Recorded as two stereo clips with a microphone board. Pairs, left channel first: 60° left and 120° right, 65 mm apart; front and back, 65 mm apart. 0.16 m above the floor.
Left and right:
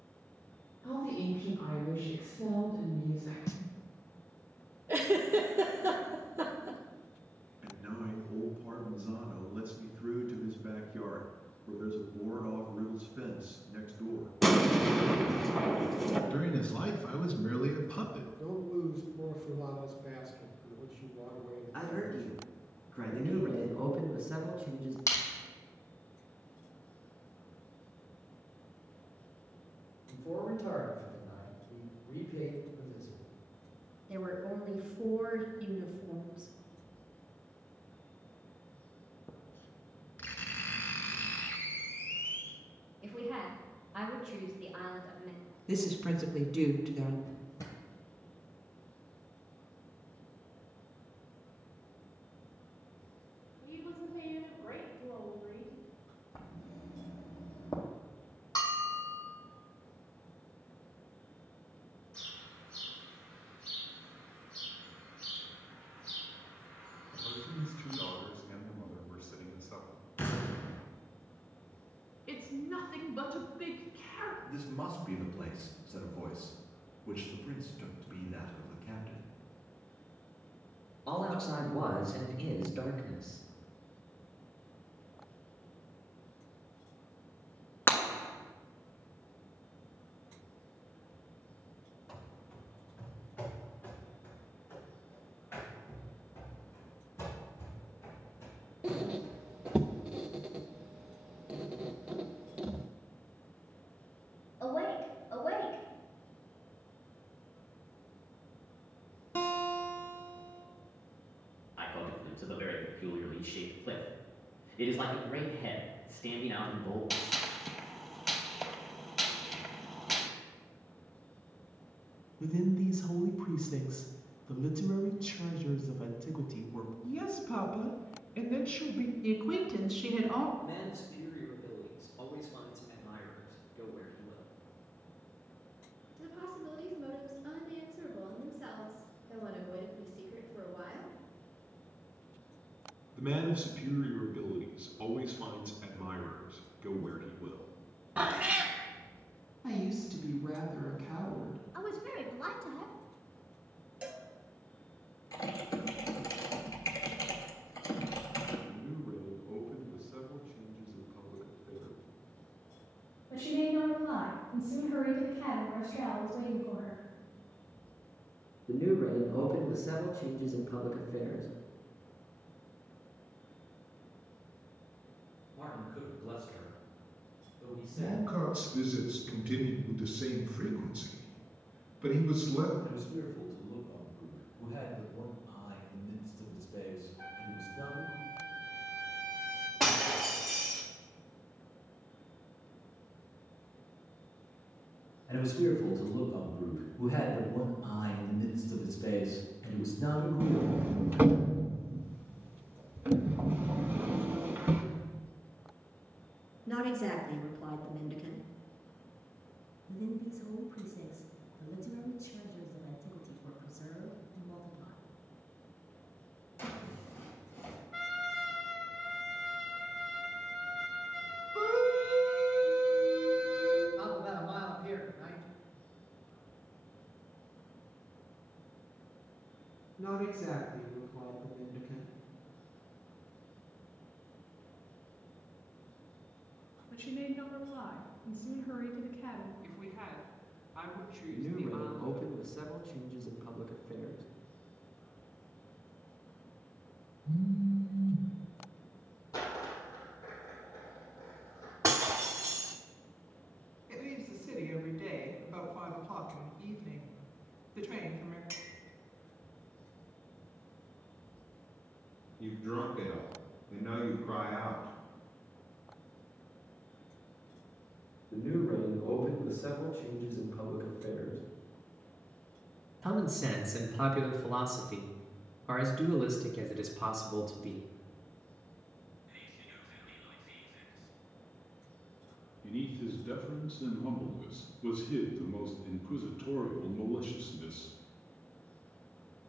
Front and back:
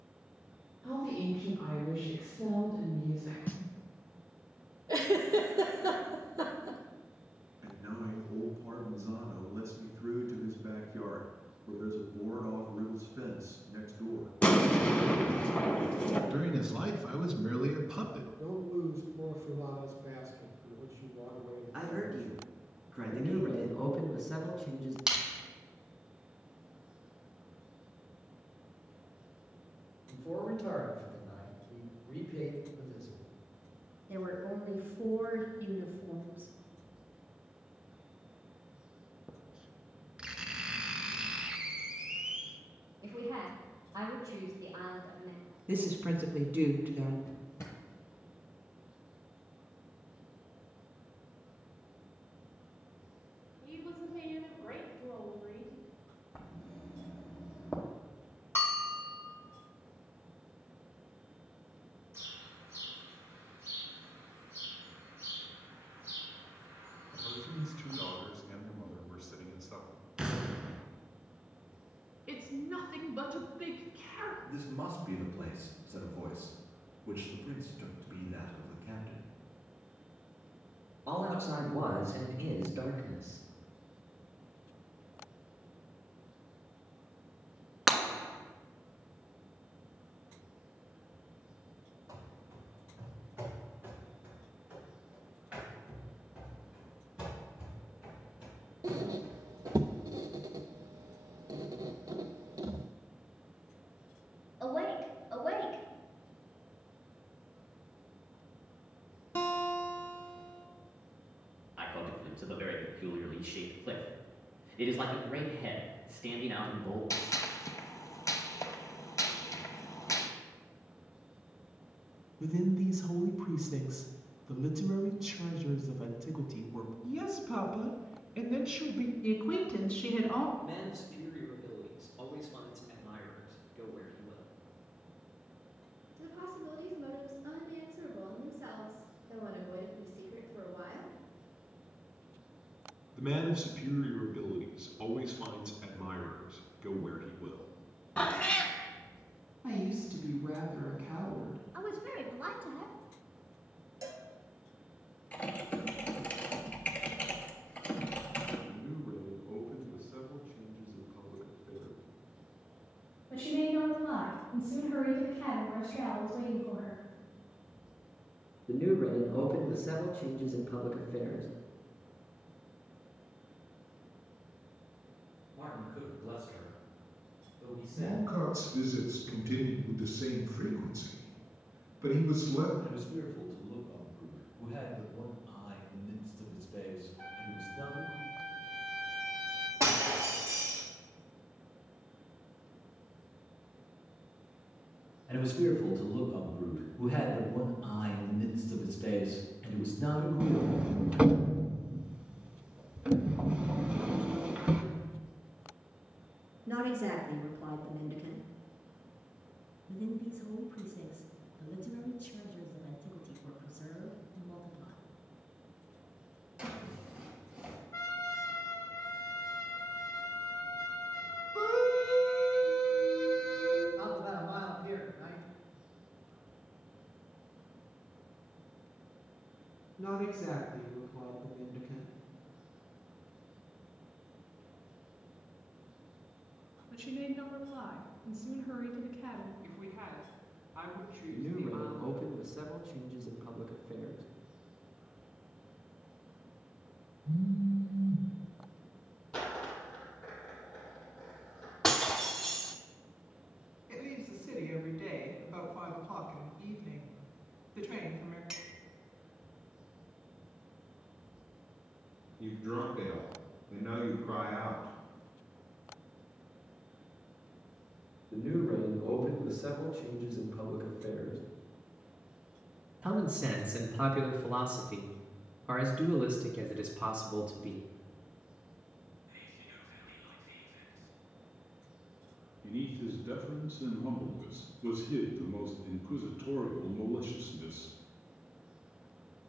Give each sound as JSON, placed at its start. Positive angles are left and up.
{"t": 0.8, "sound": "a woman speaking", "azimuth_deg": 100, "distance_m": 3.0}
{"t": 3.5, "sound": "a snare drum", "azimuth_deg": 55, "distance_m": 0.6}
{"t": 4.9, "sound": "a giggle", "azimuth_deg": -175, "distance_m": 1.2}
{"t": 7.6, "sound": "a man speaking", "azimuth_deg": -175, "distance_m": 2.0}
{"t": 14.4, "sound": "an explosion", "azimuth_deg": -30, "distance_m": 0.8}
{"t": 16.3, "sound": "a man speaking", "azimuth_deg": 110, "distance_m": 1.2}
{"t": 18.4, "sound": "a man speaking", "azimuth_deg": 160, "distance_m": 2.0}
{"t": 21.7, "sound": "a man speaking", "azimuth_deg": 110, "distance_m": 1.9}
{"t": 23.1, "sound": "a man speaking", "azimuth_deg": -95, "distance_m": 1.5}
{"t": 25.1, "sound": "crushing", "azimuth_deg": 100, "distance_m": 1.3}
{"t": 30.1, "sound": "a man speaking", "azimuth_deg": 80, "distance_m": 3.0}
{"t": 34.1, "sound": "a woman speaking", "azimuth_deg": -175, "distance_m": 1.1}
{"t": 39.3, "sound": "writing", "azimuth_deg": 105, "distance_m": 0.6}
{"t": 43.0, "sound": "a woman speaking", "azimuth_deg": 160, "distance_m": 3.5}
{"t": 45.7, "sound": "a woman speaking", "azimuth_deg": 155, "distance_m": 1.3}
{"t": 47.2, "sound": "a drawer", "azimuth_deg": 45, "distance_m": 1.3}
{"t": 53.6, "sound": "a woman speaking", "azimuth_deg": 85, "distance_m": 3.0}
{"t": 56.4, "sound": "writing", "azimuth_deg": 80, "distance_m": 1.2}
{"t": 58.5, "sound": "a bell", "azimuth_deg": 55, "distance_m": 1.3}
{"t": 62.1, "sound": "a bird", "azimuth_deg": 135, "distance_m": 2.5}
{"t": 67.1, "sound": "a man speaking", "azimuth_deg": 90, "distance_m": 1.6}
{"t": 70.2, "sound": "an explosion", "azimuth_deg": 105, "distance_m": 0.6}
{"t": 72.3, "sound": "a woman speaking", "azimuth_deg": 120, "distance_m": 2.0}
{"t": 74.4, "sound": "a man speaking", "azimuth_deg": 135, "distance_m": 3.5}
{"t": 81.1, "sound": "a man speaking", "azimuth_deg": 140, "distance_m": 3.0}
{"t": 87.9, "sound": "breaking glass", "azimuth_deg": 100, "distance_m": 1.1}
{"t": 92.1, "sound": "running footsteps", "azimuth_deg": 150, "distance_m": 2.0}
{"t": 98.8, "sound": "a squeak", "azimuth_deg": 170, "distance_m": 0.6}
{"t": 104.6, "sound": "a woman speaking", "azimuth_deg": 90, "distance_m": 2.5}
{"t": 109.3, "sound": "a guitar", "azimuth_deg": 30, "distance_m": 0.7}
{"t": 111.8, "sound": "a man speaking", "azimuth_deg": 110, "distance_m": 2.5}
{"t": 117.1, "sound": "a gunshot", "azimuth_deg": -30, "distance_m": 0.7}
{"t": 122.4, "sound": "a woman speaking", "azimuth_deg": 105, "distance_m": 1.1}
{"t": 127.0, "sound": "a woman speaking", "azimuth_deg": 110, "distance_m": 1.2}
{"t": 129.2, "sound": "a woman speaking", "azimuth_deg": -40, "distance_m": 1.5}
{"t": 130.6, "sound": "a man speaking", "azimuth_deg": 95, "distance_m": 3.5}
{"t": 136.2, "sound": "a woman speaking", "azimuth_deg": 160, "distance_m": 1.9}
{"t": 143.2, "sound": "a man speaking", "azimuth_deg": -120, "distance_m": 1.2}
{"t": 148.2, "sound": "a cat meowing", "azimuth_deg": -65, "distance_m": 0.6}
{"t": 149.6, "sound": "a woman speaking", "azimuth_deg": 160, "distance_m": 1.6}
{"t": 151.7, "sound": "a woman speaking", "azimuth_deg": 130, "distance_m": 1.8}
{"t": 154.0, "sound": "a cowbell", "azimuth_deg": 170, "distance_m": 0.9}
{"t": 155.3, "sound": "typing on a keyboard", "azimuth_deg": 65, "distance_m": 0.7}
{"t": 158.7, "sound": "a man speaking", "azimuth_deg": -150, "distance_m": 1.7}
{"t": 163.3, "sound": "a woman speaking", "azimuth_deg": 60, "distance_m": 2.5}
{"t": 168.7, "sound": "a man speaking", "azimuth_deg": 60, "distance_m": 3.0}
{"t": 175.5, "sound": "a man speaking", "azimuth_deg": 130, "distance_m": 3.0}
{"t": 178.0, "sound": "a man speaking", "azimuth_deg": 175, "distance_m": 2.5}
{"t": 182.8, "sound": "a man speaking", "azimuth_deg": 75, "distance_m": 3.5}
{"t": 187.2, "sound": "a trumpet", "azimuth_deg": 85, "distance_m": 2.0}
{"t": 189.8, "sound": "breaking glass", "azimuth_deg": 150, "distance_m": 2.0}
{"t": 195.3, "sound": "a man speaking", "azimuth_deg": 70, "distance_m": 3.5}
{"t": 200.4, "sound": "a sliding door", "azimuth_deg": -125, "distance_m": 0.6}
{"t": 206.7, "sound": "a woman speaking", "azimuth_deg": 140, "distance_m": 2.0}
{"t": 209.9, "sound": "a woman speaking", "azimuth_deg": 55, "distance_m": 2.0}
{"t": 216.6, "sound": "a drawer", "azimuth_deg": 110, "distance_m": 1.5}
{"t": 217.9, "sound": "a trumpet", "azimuth_deg": -30, "distance_m": 0.6}
{"t": 221.6, "sound": "a scream", "azimuth_deg": -75, "distance_m": 1.3}
{"t": 224.0, "sound": "a man speaking", "azimuth_deg": 160, "distance_m": 2.5}
{"t": 230.0, "sound": "a woman speaking", "azimuth_deg": 50, "distance_m": 1.3}
{"t": 236.9, "sound": "a woman speaking", "azimuth_deg": 105, "distance_m": 1.8}
{"t": 239.6, "sound": "a woman speaking", "azimuth_deg": 165, "distance_m": 1.6}
{"t": 241.3, "sound": "a man speaking", "azimuth_deg": 120, "distance_m": 1.0}
{"t": 247.2, "sound": "a phone buzzing", "azimuth_deg": -150, "distance_m": 1.5}
{"t": 249.3, "sound": "a dropped coin", "azimuth_deg": 75, "distance_m": 2.5}
{"t": 251.8, "sound": "breaking glass", "azimuth_deg": -80, "distance_m": 0.7}
{"t": 253.9, "sound": "a woman speaking", "azimuth_deg": -135, "distance_m": 1.7}
{"t": 258.5, "sound": "a clink", "azimuth_deg": -100, "distance_m": 0.9}
{"t": 262.4, "sound": "a man speaking", "azimuth_deg": 120, "distance_m": 1.9}
{"t": 268.3, "sound": "a man speaking", "azimuth_deg": 110, "distance_m": 3.0}
{"t": 273.0, "sound": "a man speaking", "azimuth_deg": 160, "distance_m": 1.0}
{"t": 279.3, "sound": "whispering", "azimuth_deg": 170, "distance_m": 2.0}
{"t": 282.6, "sound": "a man speaking", "azimuth_deg": 130, "distance_m": 2.5}